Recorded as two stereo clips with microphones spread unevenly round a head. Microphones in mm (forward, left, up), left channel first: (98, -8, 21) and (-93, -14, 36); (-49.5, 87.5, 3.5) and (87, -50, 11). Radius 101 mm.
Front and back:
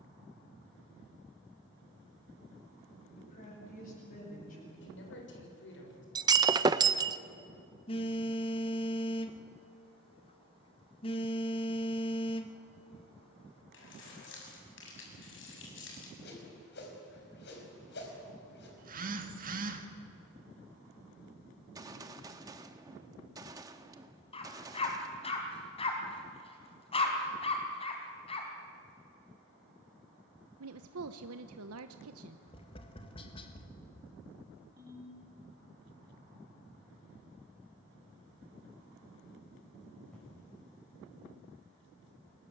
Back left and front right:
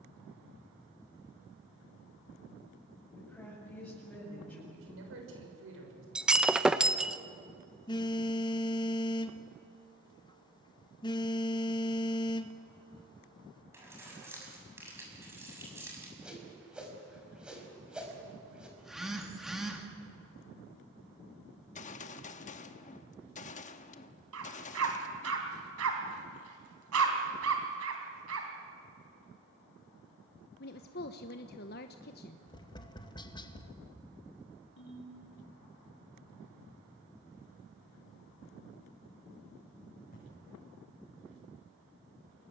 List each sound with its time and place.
3.1 s a woman speaking: 50° left, 9 m
4.7 s a man speaking: 25° right, 6.5 m
6.2 s breaking glass: 125° right, 0.6 m
7.9 s a phone buzzing: 65° left, 1.2 m
13.7 s keys jangling: 30° left, 7 m
16.2 s a whoosh: 40° left, 5 m
18.8 s a phone buzzing: 135° right, 2 m
21.6 s a gunshot: 130° left, 1.0 m
24.3 s a dog barking: 60° right, 4 m
30.6 s a woman speaking: straight behind, 0.9 m
32.5 s tapping: 65° left, 1.8 m
34.8 s a ringtone: 110° left, 7 m
40.1 s an explosion: 90° left, 9 m